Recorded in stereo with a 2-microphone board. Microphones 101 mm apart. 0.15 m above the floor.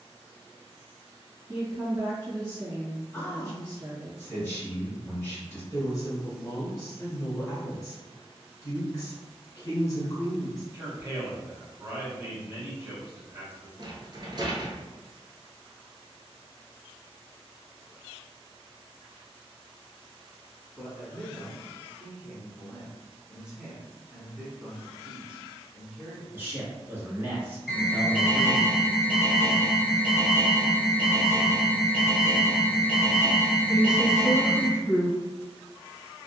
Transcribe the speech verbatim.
He had come back to the same from which he started, said she, when she just... There was a long signal Alice. Dukes, kings, and queens. Turned pale at that, for I have made many jokes to pass the time. But at midnight, the king came with the lamp in his hand and a big bunch of keys, and carried it. The ship was a mess and fell in the ocean. It is historically true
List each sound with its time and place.
1.5 s a woman speaking: 25° right (ahead or behind), 1.7 m
3.1 s a man speaking: 20° left (ahead or behind), 1.8 m
5.7 s a woman speaking: 35° left (ahead or behind), 1.5 m
10.7 s a man speaking: 20° right (ahead or behind), 1.0 m
13.8 s a rattle: 45° right (ahead or behind), 0.6 m
20.8 s a man speaking: 5° right (ahead or behind), 1.1 m
26.3 s a man speaking: 20° right (ahead or behind), 1.3 m
27.7 s an alarm: centre (ahead or behind), 1.8 m
33.7 s a woman speaking: 30° left (ahead or behind), 1.7 m